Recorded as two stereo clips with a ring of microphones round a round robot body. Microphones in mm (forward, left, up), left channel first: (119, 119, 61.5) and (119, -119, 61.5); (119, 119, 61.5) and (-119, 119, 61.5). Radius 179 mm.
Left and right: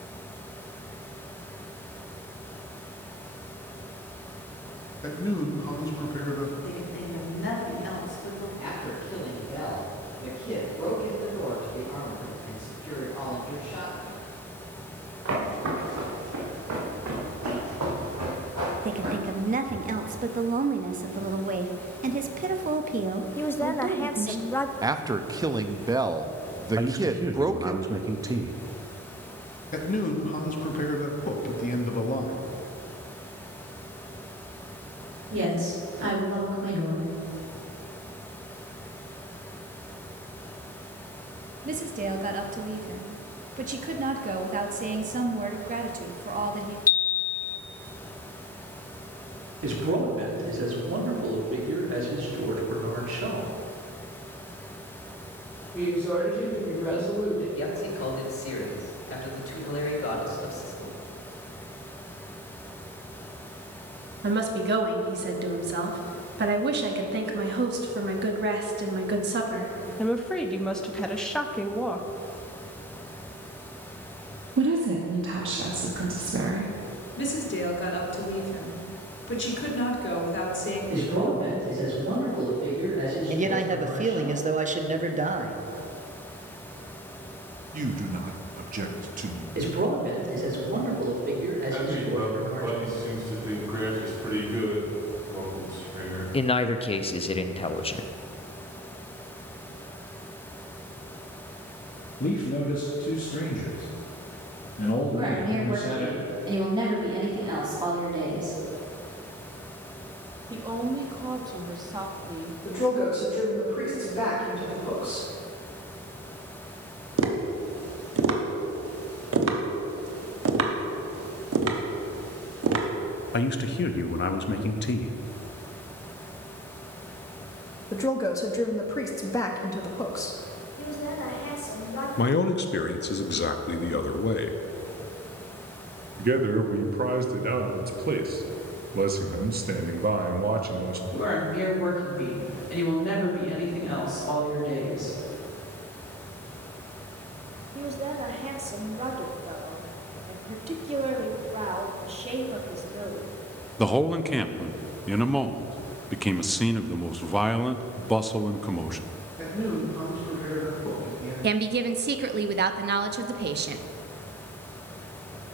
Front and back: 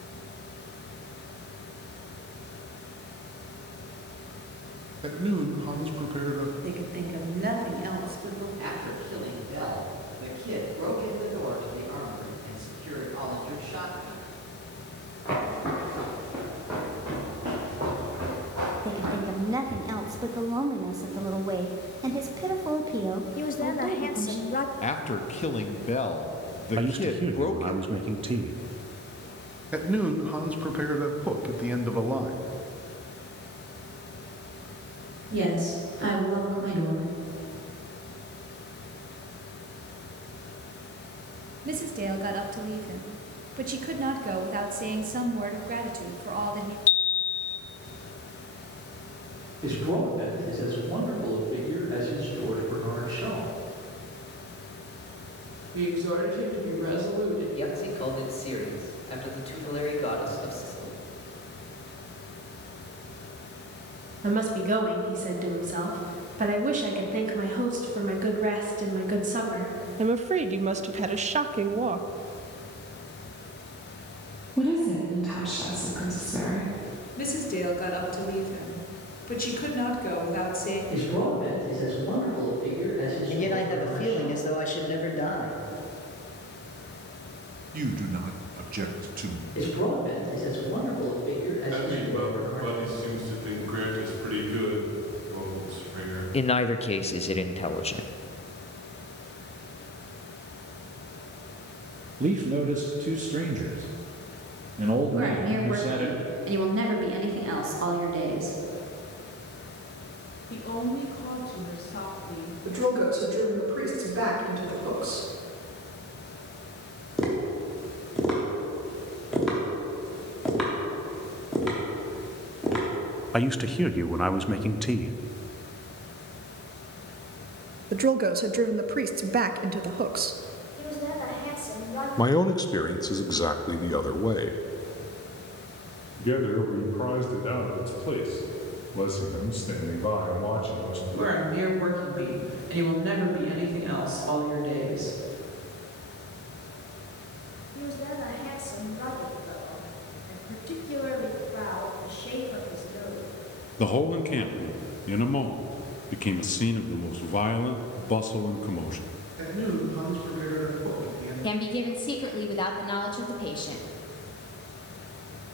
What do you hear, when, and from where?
5.0 s a man speaking: 150° left, 1.1 m
6.6 s a woman speaking: 130° left, 1.6 m
8.6 s a man speaking: 165° left, 2.0 m
15.2 s footsteps: 85° right, 3.5 m; by 19.9 s straight behind, 1.5 m
18.9 s a woman speaking: 115° right, 0.6 m
23.4 s a woman speaking: 15° left, 0.7 m
24.8 s a man speaking: 25° right, 0.6 m
26.8 s a man speaking: 145° right, 0.5 m
29.7 s a man speaking: 100° left, 1.1 m
35.3 s a woman speaking: 135° right, 2.5 m
41.6 s a woman speaking: 135° right, 0.7 m
46.9 s a chime: 35° left, 0.7 m
49.6 s a man speaking: 105° right, 2.0 m
55.7 s a woman speaking: 175° left, 2.5 m
57.5 s a man speaking: 65° left, 2.5 m
64.2 s a woman speaking: 125° right, 1.0 m
70.0 s a woman speaking: 175° left, 0.5 m
74.6 s a woman speaking: 90° right, 1.0 m
77.2 s a woman speaking: 55° left, 2 m
80.9 s a man speaking: 95° right, 3.5 m
83.3 s a man speaking: 45° right, 0.9 m
87.7 s a man speaking: 135° right, 0.7 m
89.5 s a man speaking: 55° right, 2 m
91.7 s a man speaking: 170° right, 2.5 m
96.3 s a man speaking: 40° left, 0.6 m
102.2 s a man speaking: 130° left, 1.0 m
105.1 s a woman speaking: 160° right, 1.1 m
110.5 s a woman speaking: 20° right, 1.5 m
112.7 s a woman speaking: 160° left, 2.5 m
117.2 s tapping: 90° right, 1.0 m
123.3 s a man speaking: 90° left, 0.8 m
127.9 s a woman speaking: 160° left, 0.6 m
130.8 s a woman speaking: 70° left, 4 m
132.2 s a man speaking: 70° left, 0.7 m
136.2 s a man speaking: 60° right, 1.1 m
141.1 s a woman speaking: 150° left, 3 m
147.8 s a woman speaking: 35° right, 1.6 m
153.8 s a man speaking: straight ahead, 0.6 m
159.4 s a man speaking: 170° left, 2.5 m
161.4 s a woman speaking: 65° right, 0.7 m